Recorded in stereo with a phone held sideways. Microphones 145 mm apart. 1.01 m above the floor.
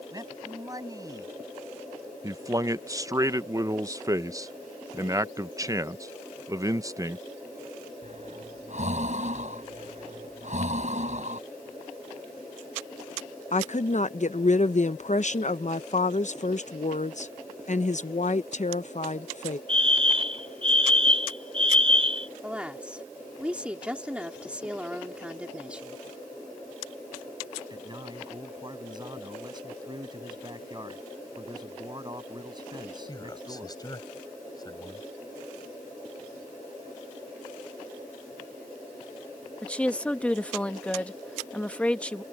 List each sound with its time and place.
0.1 s a man speaking: 25° right (ahead or behind)
2.2 s a man speaking: 25° right (ahead or behind)
8.0 s breathing: 60° right (ahead or behind)
13.5 s a woman speaking: 55° left (ahead or behind)
19.7 s a fire alarm: 40° right (ahead or behind)
22.4 s a woman speaking: 10° right (ahead or behind)
27.7 s a man speaking: 30° right (ahead or behind)
33.1 s a man speaking: 25° left (ahead or behind)
39.6 s a woman speaking: 10° left (ahead or behind)